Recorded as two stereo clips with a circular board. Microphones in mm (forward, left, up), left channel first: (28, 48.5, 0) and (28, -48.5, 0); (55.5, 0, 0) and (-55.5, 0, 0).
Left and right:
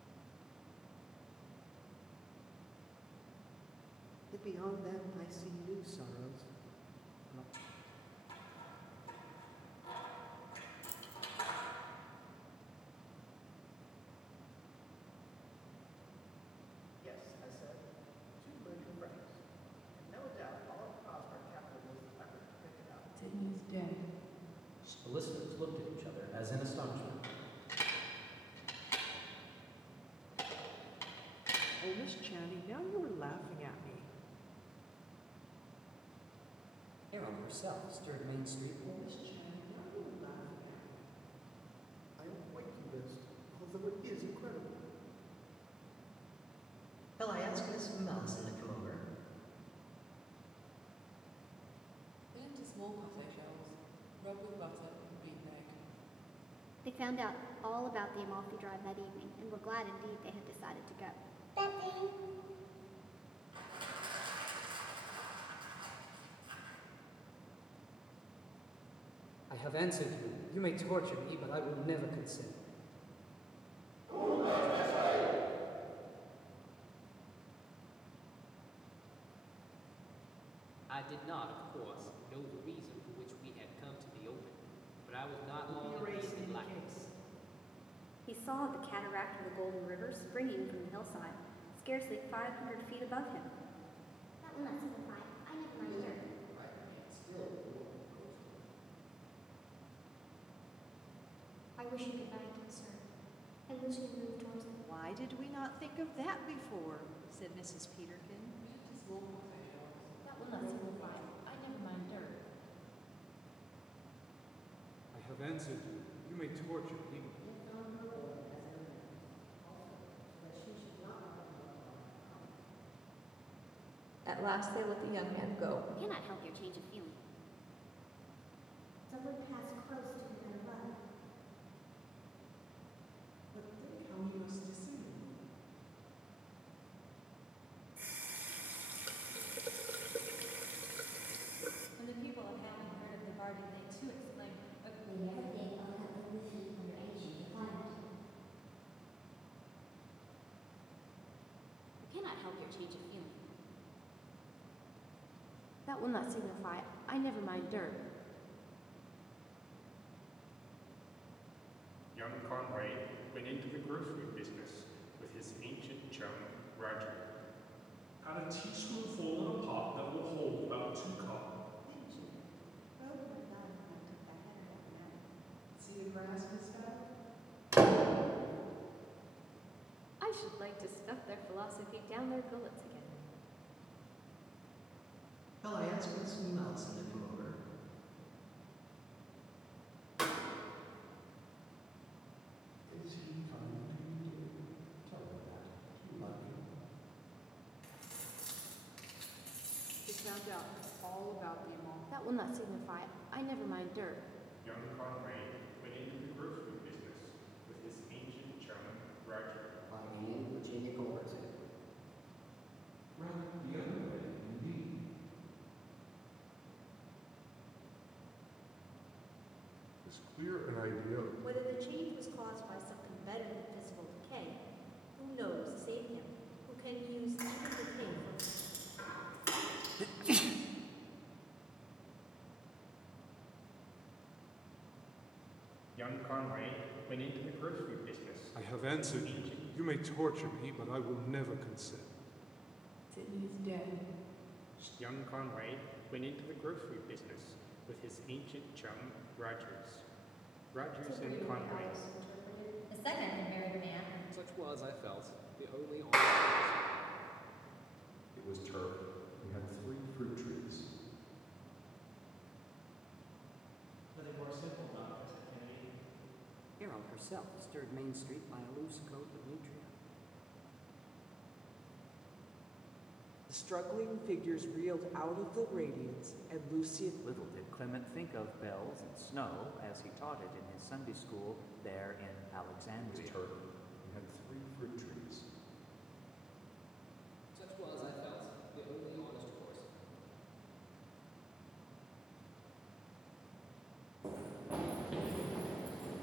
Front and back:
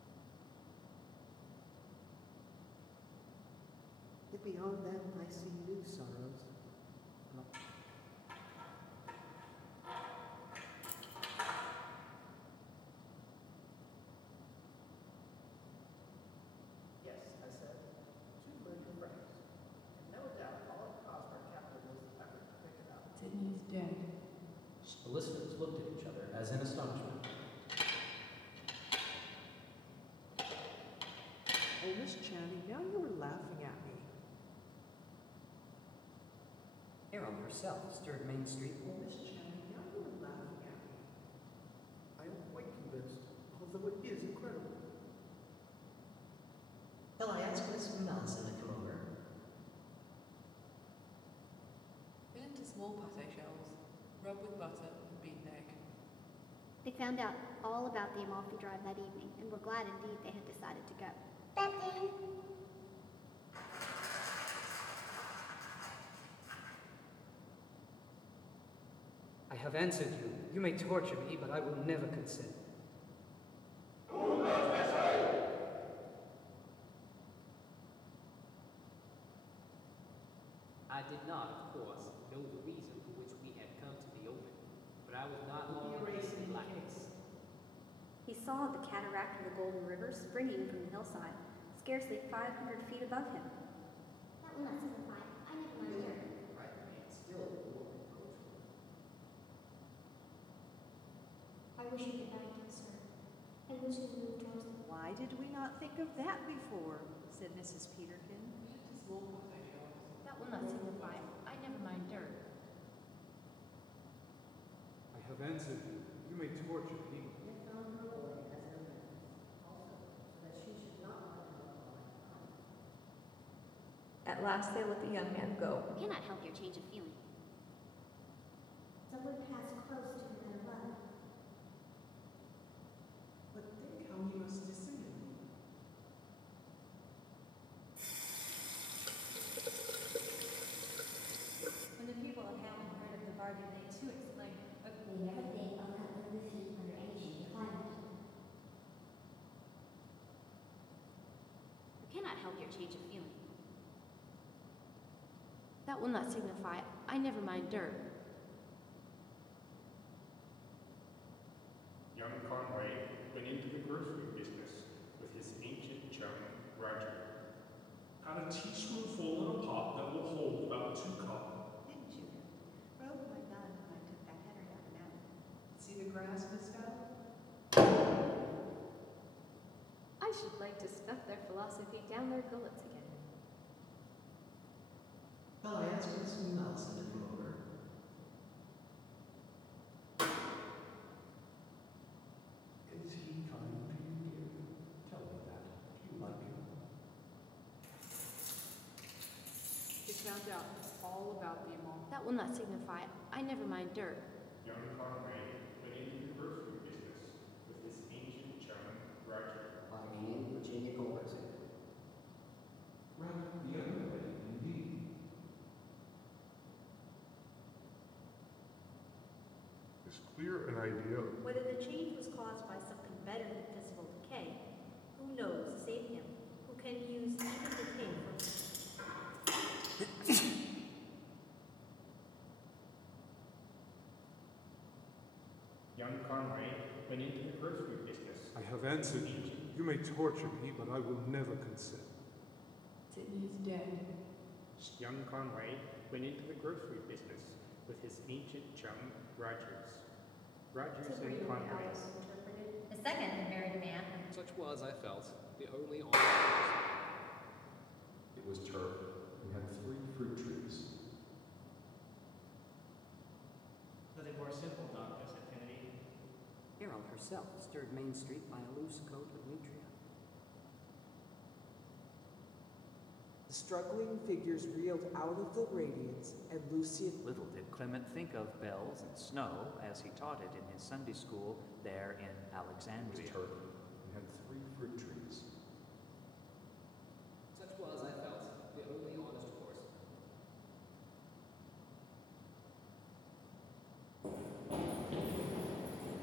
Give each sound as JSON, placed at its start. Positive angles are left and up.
{"t": 4.3, "sound": "a man speaking", "azimuth_deg": -170, "distance_m": 1.0}
{"t": 7.5, "sound": "scissors", "azimuth_deg": 110, "distance_m": 3.0}
{"t": 10.8, "sound": "keys jangling", "azimuth_deg": 60, "distance_m": 0.8}
{"t": 17.0, "sound": "a man speaking", "azimuth_deg": 15, "distance_m": 2.0}
{"t": 23.2, "sound": "a woman speaking", "azimuth_deg": 45, "distance_m": 2.0}
{"t": 25.1, "sound": "a man speaking", "azimuth_deg": -140, "distance_m": 1.9}
{"t": 27.2, "sound": "a dropped coin", "azimuth_deg": 30, "distance_m": 1.9}
{"t": 31.8, "sound": "a woman speaking", "azimuth_deg": 30, "distance_m": 0.8}
{"t": 37.1, "sound": "a man speaking", "azimuth_deg": -75, "distance_m": 1.8}
{"t": 38.8, "sound": "a woman speaking", "azimuth_deg": -65, "distance_m": 5.0}
{"t": 42.2, "sound": "a man speaking", "azimuth_deg": -60, "distance_m": 1.8}
{"t": 47.2, "sound": "a man speaking", "azimuth_deg": 165, "distance_m": 2.5}
{"t": 52.3, "sound": "a woman speaking", "azimuth_deg": -95, "distance_m": 2.0}
{"t": 56.9, "sound": "a woman speaking", "azimuth_deg": -50, "distance_m": 0.7}
{"t": 61.6, "sound": "a child speaking", "azimuth_deg": -85, "distance_m": 1.1}
{"t": 63.5, "sound": "crushing", "azimuth_deg": -60, "distance_m": 1.9}
{"t": 69.5, "sound": "a man speaking", "azimuth_deg": 75, "distance_m": 1.1}
{"t": 74.1, "sound": "a shout", "azimuth_deg": -100, "distance_m": 4.0}
{"t": 80.9, "sound": "a man speaking", "azimuth_deg": 170, "distance_m": 1.3}
{"t": 85.6, "sound": "a man speaking", "azimuth_deg": -175, "distance_m": 3.0}
{"t": 88.3, "sound": "a woman speaking", "azimuth_deg": 140, "distance_m": 1.1}
{"t": 94.4, "sound": "a woman speaking", "azimuth_deg": 15, "distance_m": 3.0}
{"t": 95.9, "sound": "a man speaking", "azimuth_deg": -125, "distance_m": 4.5}
{"t": 101.8, "sound": "a woman speaking", "azimuth_deg": 0, "distance_m": 3.5}
{"t": 104.8, "sound": "a woman speaking", "azimuth_deg": 175, "distance_m": 0.8}
{"t": 108.6, "sound": "a woman speaking", "azimuth_deg": 155, "distance_m": 3.5}
{"t": 110.2, "sound": "a woman speaking", "azimuth_deg": 80, "distance_m": 2.0}
{"t": 115.1, "sound": "a man speaking", "azimuth_deg": -175, "distance_m": 1.2}
{"t": 117.4, "sound": "a man speaking", "azimuth_deg": 140, "distance_m": 4.5}
{"t": 124.2, "sound": "a woman speaking", "azimuth_deg": -60, "distance_m": 1.2}
{"t": 125.9, "sound": "a woman speaking", "azimuth_deg": 115, "distance_m": 0.7}
{"t": 129.1, "sound": "a woman speaking", "azimuth_deg": -40, "distance_m": 5.0}
{"t": 133.5, "sound": "a woman speaking", "azimuth_deg": -60, "distance_m": 5.0}
{"t": 138.0, "sound": "a running tap", "azimuth_deg": -155, "distance_m": 0.7}
{"t": 142.0, "sound": "a woman speaking", "azimuth_deg": 130, "distance_m": 2.5}
{"t": 145.1, "sound": "a woman speaking", "azimuth_deg": -115, "distance_m": 4.0}
{"t": 152.0, "sound": "a woman speaking", "azimuth_deg": -80, "distance_m": 1.0}
{"t": 155.9, "sound": "a woman speaking", "azimuth_deg": 85, "distance_m": 0.7}
{"t": 162.2, "sound": "a man speaking", "azimuth_deg": 0, "distance_m": 3.5}
{"t": 168.2, "sound": "a man speaking", "azimuth_deg": -140, "distance_m": 4.5}
{"t": 171.9, "sound": "a woman speaking", "azimuth_deg": -100, "distance_m": 3.0}
{"t": 175.7, "sound": "a woman speaking", "azimuth_deg": -85, "distance_m": 6.0}
{"t": 177.7, "sound": "a door slam", "azimuth_deg": -145, "distance_m": 1.4}
{"t": 180.2, "sound": "a woman speaking", "azimuth_deg": -140, "distance_m": 1.0}
{"t": 185.6, "sound": "a man speaking", "azimuth_deg": 180, "distance_m": 3.5}
{"t": 190.2, "sound": "a pop", "azimuth_deg": -175, "distance_m": 1.9}
{"t": 192.9, "sound": "a man speaking", "azimuth_deg": -60, "distance_m": 4.5}
{"t": 197.8, "sound": "keys jangling", "azimuth_deg": 175, "distance_m": 3.0}
{"t": 200.1, "sound": "a woman speaking", "azimuth_deg": 60, "distance_m": 1.3}
{"t": 202.1, "sound": "a woman speaking", "azimuth_deg": -95, "distance_m": 0.8}
{"t": 204.6, "sound": "a man speaking", "azimuth_deg": -5, "distance_m": 4.5}
{"t": 209.9, "sound": "a man speaking", "azimuth_deg": -45, "distance_m": 5.0}
{"t": 213.2, "sound": "a man speaking", "azimuth_deg": -40, "distance_m": 4.5}
{"t": 220.1, "sound": "a man speaking", "azimuth_deg": -105, "distance_m": 1.4}
{"t": 221.4, "sound": "a woman speaking", "azimuth_deg": -70, "distance_m": 1.6}
{"t": 227.4, "sound": "crushing", "azimuth_deg": 150, "distance_m": 4.5}
{"t": 230.0, "sound": "a sneeze", "azimuth_deg": -20, "distance_m": 0.7}
{"t": 236.0, "sound": "a man speaking", "azimuth_deg": 15, "distance_m": 2.0}
{"t": 238.6, "sound": "a man speaking", "azimuth_deg": 180, "distance_m": 0.8}
{"t": 243.1, "sound": "a woman speaking", "azimuth_deg": -150, "distance_m": 2.0}
{"t": 245.0, "sound": "a man speaking", "azimuth_deg": 175, "distance_m": 1.0}
{"t": 251.0, "sound": "a woman speaking", "azimuth_deg": 120, "distance_m": 3.5}
{"t": 252.9, "sound": "a woman speaking", "azimuth_deg": 80, "distance_m": 3.0}
{"t": 254.3, "sound": "a man speaking", "azimuth_deg": -80, "distance_m": 0.8}
{"t": 256.1, "sound": "a clap", "azimuth_deg": 5, "distance_m": 3.0}
{"t": 258.4, "sound": "a man speaking", "azimuth_deg": 145, "distance_m": 2.5}
{"t": 264.1, "sound": "a man speaking", "azimuth_deg": -90, "distance_m": 3.0}
{"t": 266.8, "sound": "a man speaking", "azimuth_deg": -45, "distance_m": 0.7}
{"t": 273.5, "sound": "a woman speaking", "azimuth_deg": -15, "distance_m": 0.9}
{"t": 277.2, "sound": "a man speaking", "azimuth_deg": 90, "distance_m": 0.8}
{"t": 283.0, "sound": "a man speaking", "azimuth_deg": 135, "distance_m": 1.7}
{"t": 287.6, "sound": "a man speaking", "azimuth_deg": 125, "distance_m": 3.5}
{"t": 294.2, "sound": "running footsteps", "azimuth_deg": -145, "distance_m": 1.6}